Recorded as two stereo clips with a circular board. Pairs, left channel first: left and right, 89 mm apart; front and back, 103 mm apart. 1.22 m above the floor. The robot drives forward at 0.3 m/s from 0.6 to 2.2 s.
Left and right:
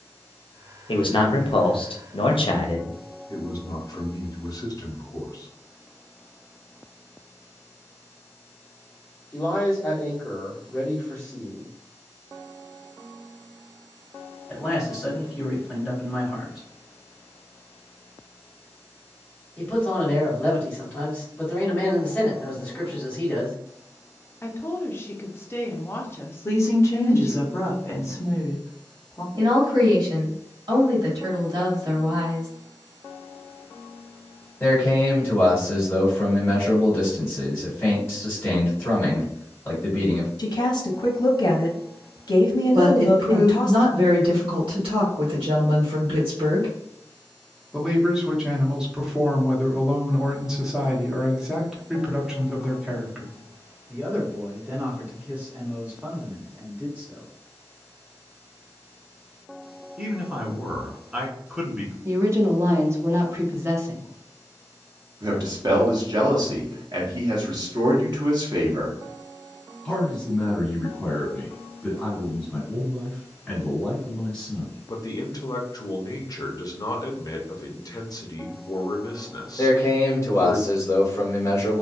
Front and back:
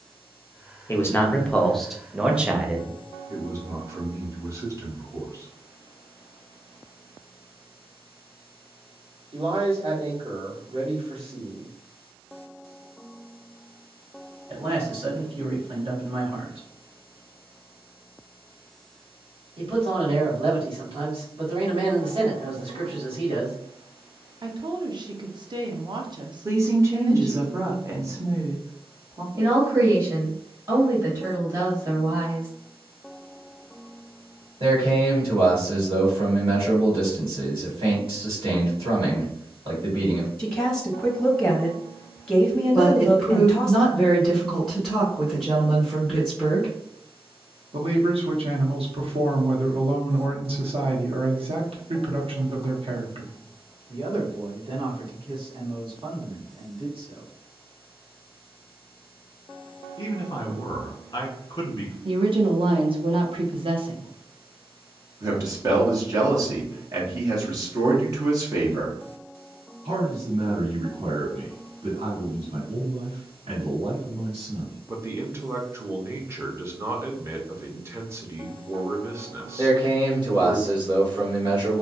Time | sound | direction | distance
0.9 | a man speaking | 65° left | 0.7 m
3.3 | a man speaking | 125° left | 1.0 m
9.3 | a man speaking | 170° left | 1.3 m
14.5 | a man speaking | 175° right | 1.5 m
19.6 | a man speaking | 160° left | 1.4 m
24.4 | a woman speaking | 145° left | 0.6 m
26.4 | a woman speaking | 130° left | 0.6 m
29.3 | a woman speaking | 125° right | 1.7 m
34.6 | a man speaking | 165° left | 1.6 m
40.4 | a woman speaking | 80° left | 0.6 m
42.7 | a woman speaking | 95° right | 1.0 m
47.7 | a man speaking | 175° right | 0.9 m
53.9 | a man speaking | 160° right | 1.1 m
60.0 | a man speaking | 25° right | 0.8 m
62.0 | a woman speaking | 145° right | 0.7 m
65.2 | a man speaking | 130° right | 1.0 m
69.8 | a man speaking | 165° left | 1.8 m
74.9 | a man speaking | 120° left | 0.6 m
79.6 | a man speaking | 145° left | 1.1 m